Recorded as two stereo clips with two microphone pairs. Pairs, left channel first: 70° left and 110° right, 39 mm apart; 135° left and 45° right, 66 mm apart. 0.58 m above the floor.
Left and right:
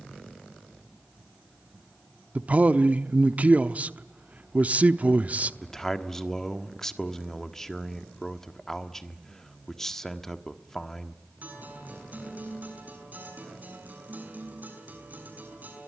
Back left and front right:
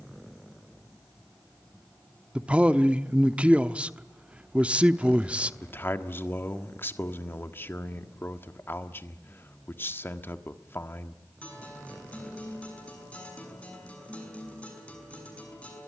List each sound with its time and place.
2.4 s a man speaking: 110° right, 0.8 m
5.6 s a man speaking: 140° left, 1.4 m
11.4 s a guitar: 150° right, 7 m